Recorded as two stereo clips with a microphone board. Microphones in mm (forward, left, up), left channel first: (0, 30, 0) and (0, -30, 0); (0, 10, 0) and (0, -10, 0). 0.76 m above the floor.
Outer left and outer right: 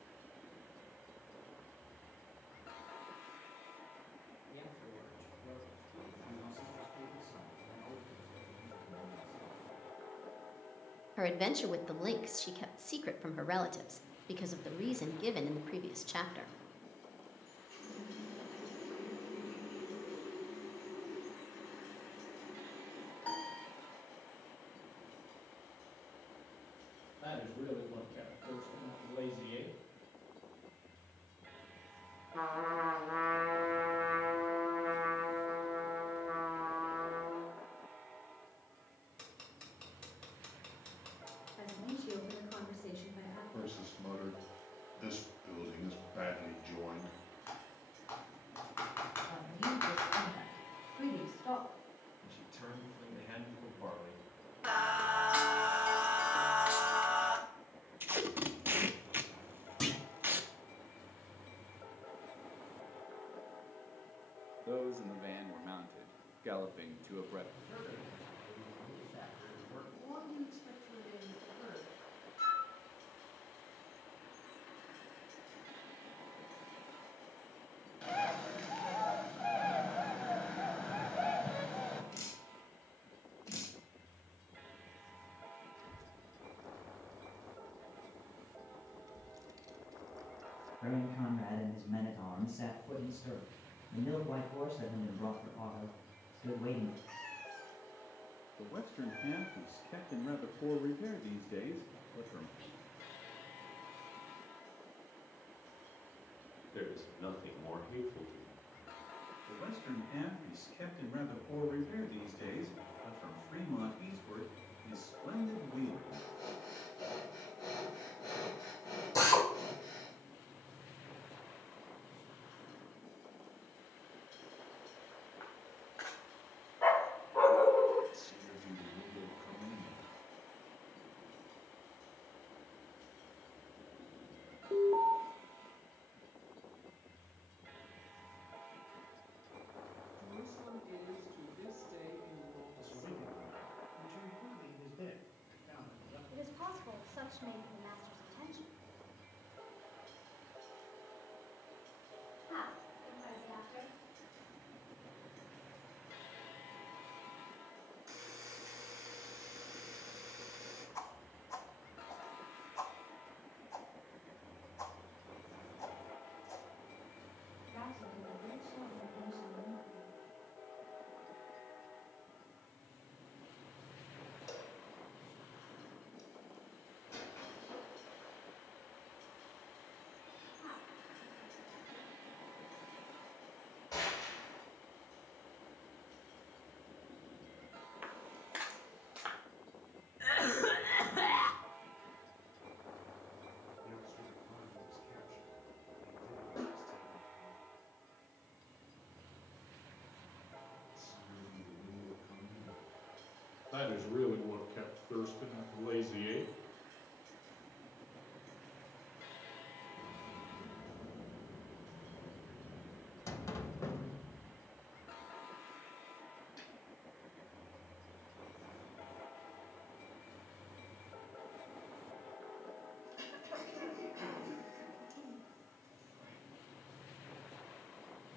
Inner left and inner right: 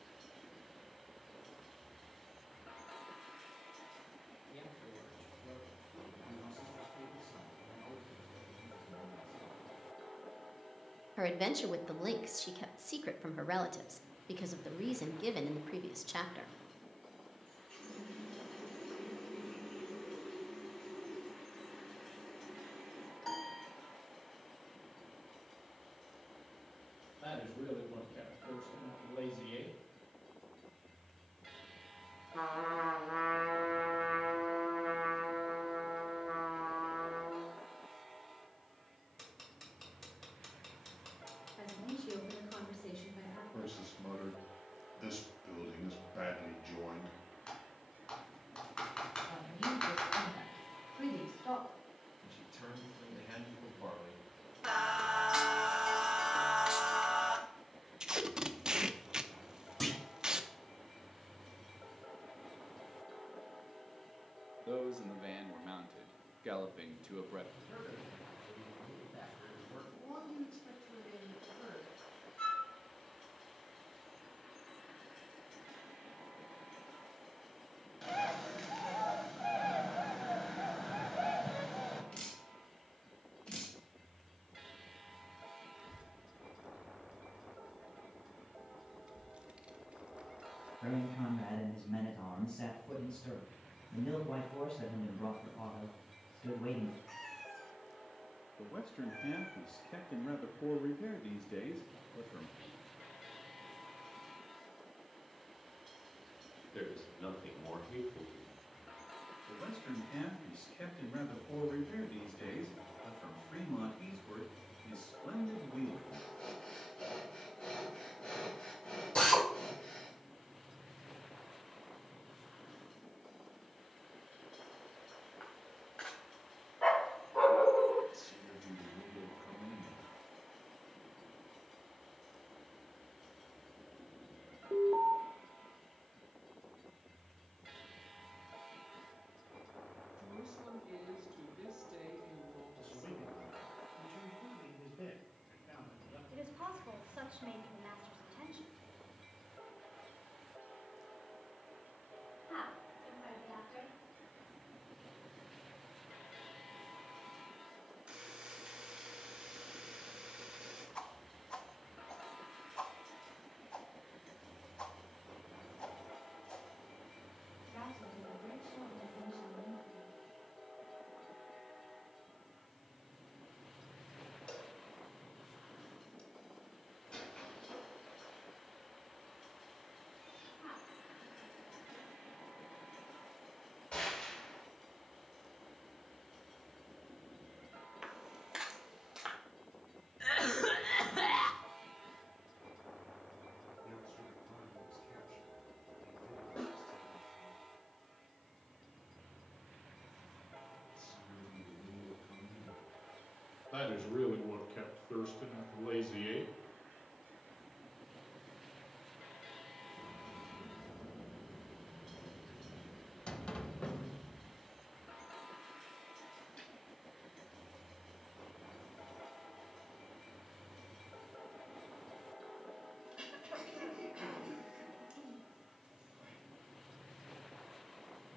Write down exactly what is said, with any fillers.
Her adventure with the lynx she kept secret from her relatives because of the reason given in the previous chapter. That is really one cat person, lazy, eh? Presently, she opened the conversation by asking. Persis muttered, "This building is badly joined." "What needless conduct. Prithee, stop." And she turned to fling the handful of barley. Those in the van were mounted, galloping two abreast. Turbot will have to be released after his work. How long do you expect to remain hurt? Baron Conrad and his men-at-arms sat foot in stirrup. The milk-white horse that had been brought for Otto stood waiting. The western half is kept in rather poor repair these days, but from... There is nothing more hateful to me. The western half is kept in rather poor repair these days, but from Fremont eastward is splendid wheeling. Cedarview Window Company. Jerusalem is to this day a walled city. Was awakened one night. He turned hurriedly in his bed and found that the left... It is possible such may be the master's intention. How? Inquired the doctor. Gradually, there was a great show of indignation in Winterfield. How? Inquired the doctor. The officer got armed and was captured. The individual was taken to council. Cedarview Window Company. That is really what kept Thurston lazy, eh?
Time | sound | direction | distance
4.5 | a man speaking | 50° left (ahead or behind) | 1.5 m
6.2 | a man speaking | 45° left (ahead or behind) | 4 m
11.2 | a woman speaking | 5° left (ahead or behind) | 0.7 m
17.5 | a running tap | 65° left (ahead or behind) | 4.5 m
23.2 | a piano | 25° left (ahead or behind) | 1.9 m
27.2 | a man speaking | 75° left (ahead or behind) | 4 m
32.3 | a trumpet | 15° right (ahead or behind) | 2.5 m
39.2 | ticking | 15° left (ahead or behind) | 2.5 m
41.6 | a woman speaking | 45° left (ahead or behind) | 2 m
43.5 | a man speaking | 15° left (ahead or behind) | 1.4 m
47.5 | typing on a keyboard | 45° left (ahead or behind) | 3 m
49.3 | a woman speaking | 65° left (ahead or behind) | 4 m
52.2 | a man speaking | centre (ahead or behind) | 3 m
54.6 | singing | 25° right (ahead or behind) | 1.1 m
58.0 | tape being pulled | 35° right (ahead or behind) | 0.5 m
59.8 | a clunk | 10° left (ahead or behind) | 1.0 m
64.7 | a man speaking | 40° right (ahead or behind) | 0.6 m
67.5 | a man speaking | 45° left (ahead or behind) | 4.5 m
70.0 | a woman speaking | 50° left (ahead or behind) | 5 m
72.4 | a flute | 75° left (ahead or behind) | 1.9 m
78.0 | a bird | 15° left (ahead or behind) | 1.1 m
82.1 | dripping | 55° left (ahead or behind) | 1.9 m
85.8 | a child speaking | 70° right (ahead or behind) | 1.0 m
90.8 | a man speaking | 50° left (ahead or behind) | 4.5 m
97.1 | a cat meowing | 10° left (ahead or behind) | 1.0 m
98.6 | a man speaking | 35° left (ahead or behind) | 0.6 m
102.6 | whispering | 5° right (ahead or behind) | 3 m
106.7 | a man speaking | 60° left (ahead or behind) | 1.4 m
109.5 | a man speaking | 70° left (ahead or behind) | 3 m
116.1 | breathing | 75° left (ahead or behind) | 4.5 m
119.2 | a drill | 65° left (ahead or behind) | 1.9 m
125.4 | footsteps | 50° left (ahead or behind) | 4 m
126.8 | a dog barking | 35° left (ahead or behind) | 0.5 m
128.1 | a man speaking | centre (ahead or behind) | 1.2 m
134.7 | an alarm | 70° right (ahead or behind) | 0.8 m
140.2 | a woman speaking | 35° right (ahead or behind) | 1.1 m
142.8 | a man speaking | 75° left (ahead or behind) | 2.5 m
146.3 | a woman speaking | 70° right (ahead or behind) | 1.1 m
152.5 | a woman speaking | 75° left (ahead or behind) | 3.5 m
158.1 | a buzzer | 65° right (ahead or behind) | 3 m
160.9 | a whoosh | 55° left (ahead or behind) | 0.7 m
167.7 | a woman speaking | 70° left (ahead or behind) | 3 m
174.5 | a cowbell | 60° left (ahead or behind) | 1.3 m
177.0 | a squeak | 50° left (ahead or behind) | 4 m
180.6 | a woman speaking | 60° left (ahead or behind) | 3.5 m
183.9 | a gunshot | 80° left | 4 m
188.0 | footsteps | 30° right (ahead or behind) | 1.2 m
190.2 | a cough | 35° left (ahead or behind) | 0.7 m
193.8 | a man speaking | 75° left (ahead or behind) | 4.5 m
196.6 | a snare drum | 70° left (ahead or behind) | 3 m
200.9 | a man speaking | 65° left (ahead or behind) | 4 m
203.7 | a man speaking | 55° left (ahead or behind) | 1.9 m
210.0 | a sliding door | 55° left (ahead or behind) | 0.7 m
216.6 | a snare drum | 85° left | 4.5 m
223.1 | throat clearing | 50° right (ahead or behind) | 1.5 m